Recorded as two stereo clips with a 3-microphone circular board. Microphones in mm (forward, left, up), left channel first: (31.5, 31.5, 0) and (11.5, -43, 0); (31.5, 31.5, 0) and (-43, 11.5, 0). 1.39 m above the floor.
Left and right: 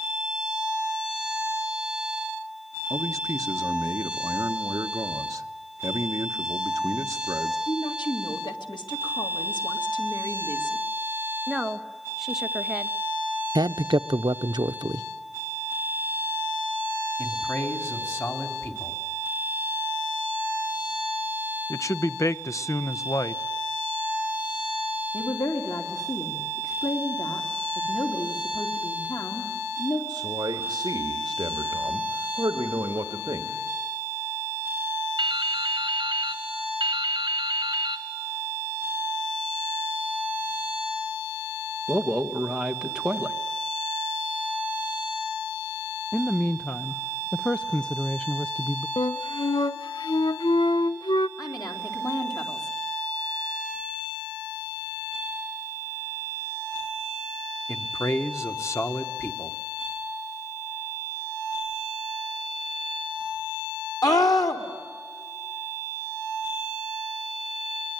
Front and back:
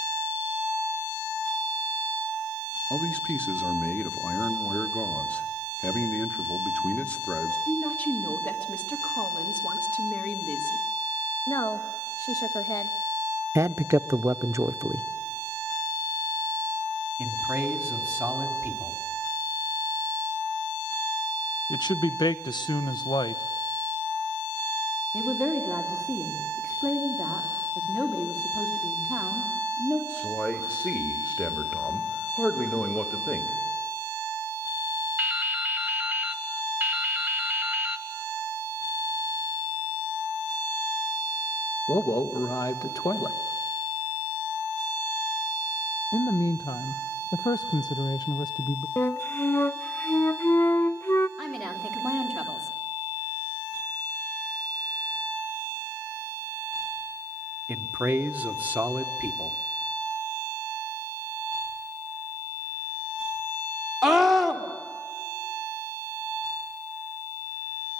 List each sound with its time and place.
2.9 s a man speaking: 55° right, 1.3 m
7.7 s a woman speaking: 85° left, 3 m
11.5 s a woman speaking: 20° right, 1.6 m
13.6 s a man speaking: 115° right, 0.6 m
17.2 s a man speaking: 130° left, 3.5 m
21.7 s a man speaking: 30° left, 0.8 m
25.1 s a woman speaking: 110° left, 3 m
30.1 s a man speaking: 60° right, 2.0 m
35.2 s dripping: 95° right, 1.1 m
41.9 s a man speaking: 25° right, 1.4 m
46.1 s a woman speaking: straight ahead, 0.7 m
49.0 s a flute: 75° left, 0.6 m
51.4 s a woman speaking: 105° left, 3.5 m
57.7 s a man speaking: 125° left, 1.4 m
64.0 s a scream: 110° left, 3.5 m